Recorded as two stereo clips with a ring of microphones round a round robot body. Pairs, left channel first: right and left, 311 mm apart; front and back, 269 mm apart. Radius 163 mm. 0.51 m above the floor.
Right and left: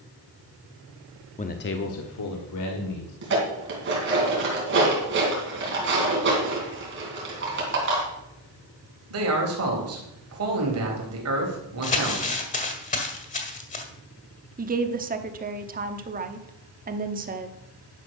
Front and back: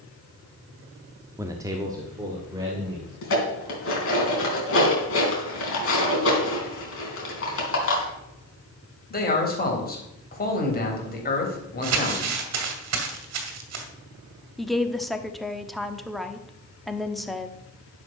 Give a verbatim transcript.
When the tables are full of bread and meat. They are as follows. Falling that of the earth, one talent. He gave the secretary time to write, and then said,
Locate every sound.
1.4 s a man speaking: 120° right, 0.8 m; by 3.1 s 105° right, 2 m
3.2 s dishes clattering: 35° left, 3.5 m
9.1 s a man speaking: 55° left, 3.5 m
11.8 s crumpling: 155° right, 1.8 m
14.6 s a woman speaking: 90° left, 1.0 m